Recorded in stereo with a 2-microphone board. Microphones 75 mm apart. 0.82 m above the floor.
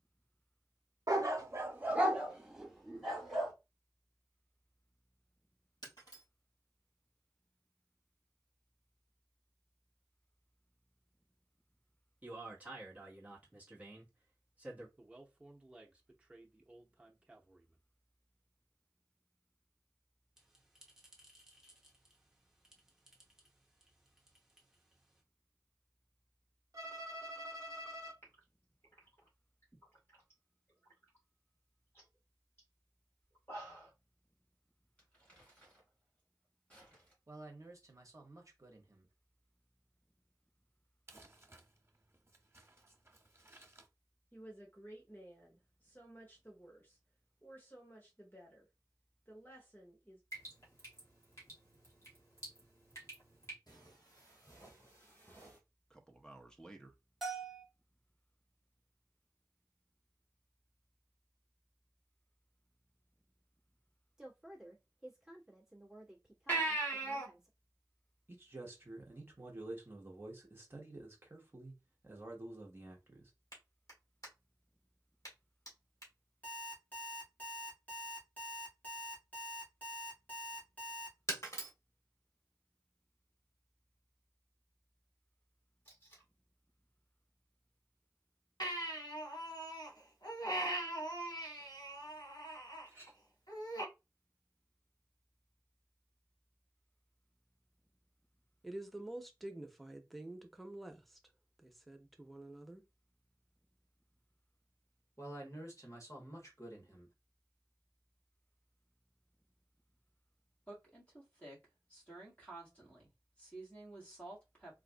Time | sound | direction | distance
1.1 | a dog barking | 50° right (ahead or behind) | 0.7 m
5.8 | breaking glass | 60° left (ahead or behind) | 2.5 m
12.2 | a man speaking | 20° right (ahead or behind) | 1.3 m
15.0 | a man speaking | 15° right (ahead or behind) | 0.6 m
20.4 | a bell | 5° right (ahead or behind) | 1.0 m
26.7 | a violin | 50° right (ahead or behind) | 0.8 m
28.2 | a gasp | 30° left (ahead or behind) | 2.5 m
35.0 | crumpling | 20° left (ahead or behind) | 2.5 m
37.3 | a man speaking | 40° right (ahead or behind) | 0.9 m
41.1 | crumpling | 35° right (ahead or behind) | 0.7 m
44.3 | a woman speaking | 30° left (ahead or behind) | 0.9 m
50.3 | dripping | 35° left (ahead or behind) | 2 m
53.7 | footsteps | 60° left (ahead or behind) | 2.0 m
55.9 | a man speaking | 10° left (ahead or behind) | 0.6 m
57.2 | a bell | centre (ahead or behind) | 1.4 m
64.2 | a woman speaking | 10° right (ahead or behind) | 1.5 m
66.5 | a baby crying | 25° left (ahead or behind) | 1.7 m
68.3 | a man speaking | 30° right (ahead or behind) | 1.1 m
73.5 | a clap | 45° left (ahead or behind) | 1.8 m
76.4 | an alarm clock | 20° left (ahead or behind) | 1.9 m
81.3 | breaking glass | 40° left (ahead or behind) | 1.2 m
85.8 | tape being pulled | 30° left (ahead or behind) | 1.8 m
88.6 | a baby crying | 65° left (ahead or behind) | 1.5 m
92.8 | a clink | 30° right (ahead or behind) | 1.2 m
98.6 | a woman speaking | centre (ahead or behind) | 0.6 m
105.2 | a man speaking | 40° left (ahead or behind) | 1.2 m
110.7 | a woman speaking | 20° left (ahead or behind) | 2.0 m